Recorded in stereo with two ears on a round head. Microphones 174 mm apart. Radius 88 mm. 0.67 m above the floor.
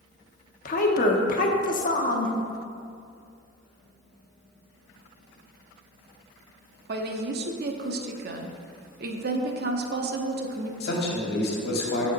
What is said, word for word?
Piper, pipe the song. By the use of the acoustic gun, it then becomes possible to connect. Such a release was quite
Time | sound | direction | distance
0.7 | a woman speaking | 45° left (ahead or behind) | 0.9 m
6.9 | a woman speaking | 50° right (ahead or behind) | 0.8 m
10.8 | a man speaking | 55° left (ahead or behind) | 1.7 m